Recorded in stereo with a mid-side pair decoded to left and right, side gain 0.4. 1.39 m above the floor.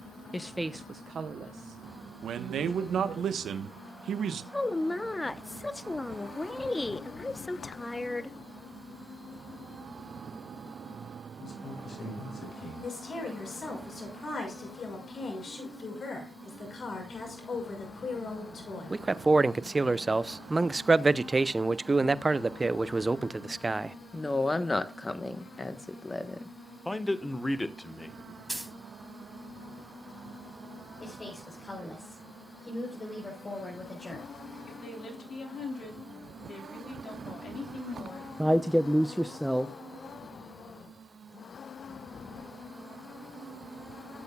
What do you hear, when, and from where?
0.3 s a woman speaking: 20° left, 0.7 m; by 3.2 s 75° right, 3.5 m
2.2 s a man speaking: 65° right, 1.1 m
4.5 s a woman speaking: 15° left, 0.9 m
11.4 s a man speaking: 55° left, 6.5 m
12.8 s a woman speaking: 45° left, 6 m
18.9 s a man speaking: 25° right, 0.6 m
24.1 s a woman speaking: 20° left, 1.2 m
26.9 s a man speaking: 15° left, 1.2 m
28.5 s a dropped coin: 15° right, 4 m
31.0 s a woman speaking: 30° left, 4 m
34.7 s a woman speaking: 55° left, 3 m
38.4 s a man speaking: 5° right, 0.6 m